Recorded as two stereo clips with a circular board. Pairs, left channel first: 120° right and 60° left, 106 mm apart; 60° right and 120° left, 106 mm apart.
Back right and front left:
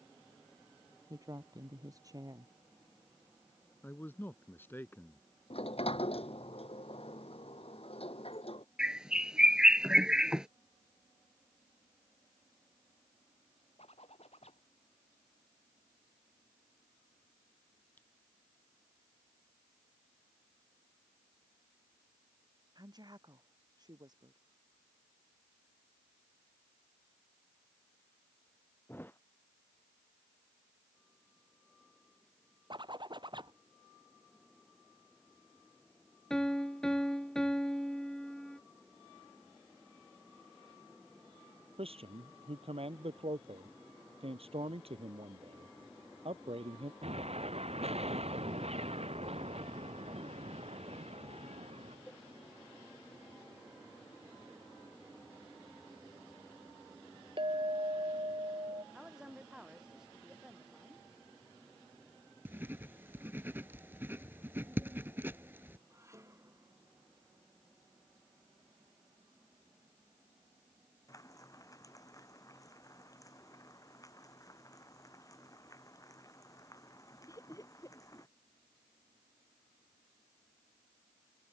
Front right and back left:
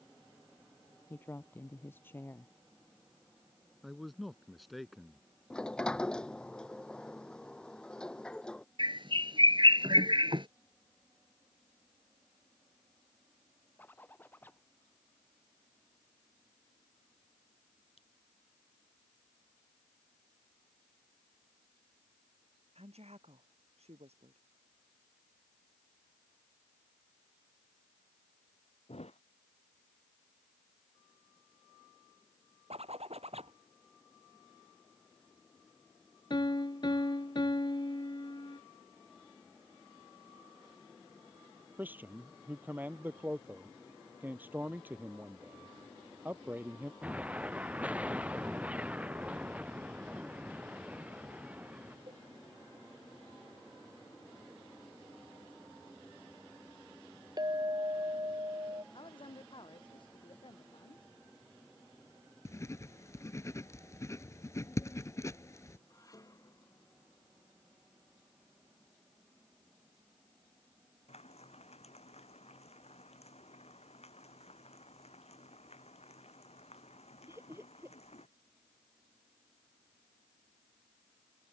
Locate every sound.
1.1 s a woman speaking: 10° left
3.8 s a man speaking: 150° right
5.5 s a sliding door: 140° right
8.8 s a bird: 140° left
13.8 s a zipper: 135° right
18.0 s a finger snap: 45° right
22.8 s a woman speaking: 110° left
28.9 s a thud: 50° right
32.7 s a zipper: 105° left
36.3 s a piano: 40° right
41.8 s a man speaking: 50° left
47.0 s an explosion: 45° left
52.1 s a cowbell: 165° left
57.4 s a clink: 80° left
58.9 s a woman speaking: 25° right
62.5 s writing: 5° right
65.9 s dishes clattering: 5° right
71.1 s frying: 60° right
77.3 s laughter: 175° right